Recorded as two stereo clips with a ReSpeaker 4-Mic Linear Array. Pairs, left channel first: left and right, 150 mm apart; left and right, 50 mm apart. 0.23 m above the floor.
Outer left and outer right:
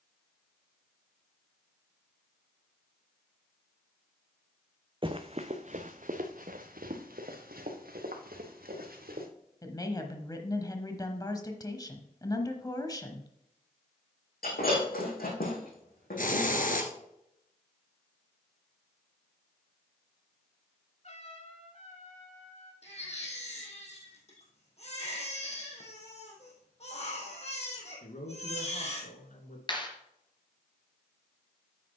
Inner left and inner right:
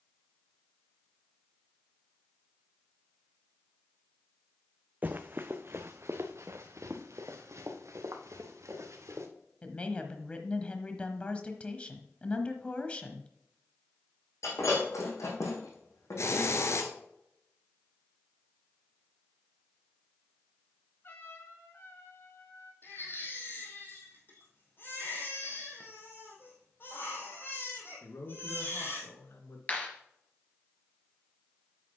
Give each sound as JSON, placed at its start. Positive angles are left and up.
{"t": 5.0, "sound": "running footsteps", "side_deg": -35, "distance_m": 1.0}
{"t": 9.6, "sound": "a woman speaking", "side_deg": 25, "distance_m": 1.0}
{"t": 14.4, "sound": "breaking glass", "side_deg": 85, "distance_m": 5.0}
{"t": 16.2, "sound": "a hiss", "side_deg": 70, "distance_m": 1.8}
{"t": 21.0, "sound": "a trumpet", "side_deg": 45, "distance_m": 3.0}
{"t": 22.8, "sound": "a baby crying", "side_deg": 45, "distance_m": 3.5}
{"t": 28.0, "sound": "a man speaking", "side_deg": 60, "distance_m": 3.0}
{"t": 29.7, "sound": "a clap", "side_deg": 35, "distance_m": 3.5}